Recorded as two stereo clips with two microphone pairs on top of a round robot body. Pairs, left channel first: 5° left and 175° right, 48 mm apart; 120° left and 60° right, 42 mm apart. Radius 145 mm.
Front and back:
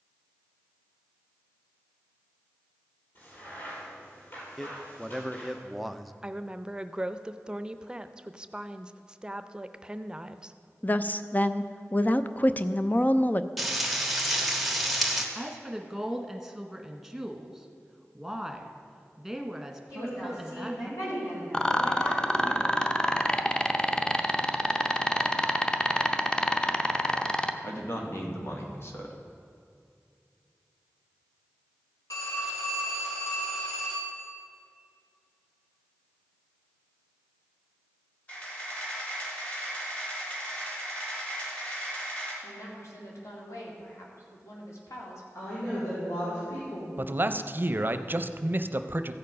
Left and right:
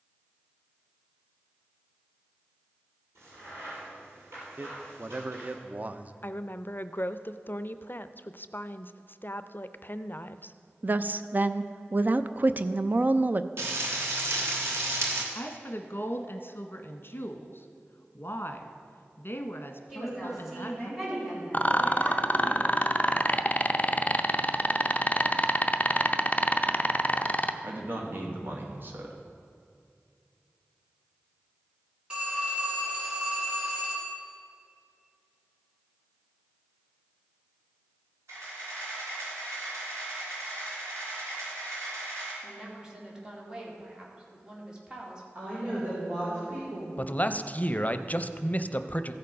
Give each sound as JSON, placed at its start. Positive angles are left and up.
{"t": 3.1, "sound": "a crack", "azimuth_deg": -40, "distance_m": 5.0}
{"t": 4.6, "sound": "a man speaking", "azimuth_deg": -95, "distance_m": 0.7}
{"t": 6.2, "sound": "a woman speaking", "azimuth_deg": 120, "distance_m": 0.6}
{"t": 10.8, "sound": "a woman speaking", "azimuth_deg": -40, "distance_m": 0.6}
{"t": 13.6, "sound": "frying", "azimuth_deg": -90, "distance_m": 1.0}
{"t": 15.3, "sound": "a woman speaking", "azimuth_deg": 100, "distance_m": 1.2}
{"t": 19.9, "sound": "a woman speaking", "azimuth_deg": 25, "distance_m": 5.0}
{"t": 21.5, "sound": "a rattle", "azimuth_deg": 75, "distance_m": 0.7}
{"t": 27.6, "sound": "a man speaking", "azimuth_deg": -25, "distance_m": 2.0}
{"t": 32.1, "sound": "a phone ringing", "azimuth_deg": 10, "distance_m": 3.5}
{"t": 38.3, "sound": "a camera shutter", "azimuth_deg": -50, "distance_m": 3.5}
{"t": 42.4, "sound": "a woman speaking", "azimuth_deg": 15, "distance_m": 2.5}
{"t": 45.4, "sound": "a woman speaking", "azimuth_deg": -15, "distance_m": 3.0}
{"t": 47.0, "sound": "a man speaking", "azimuth_deg": 155, "distance_m": 0.7}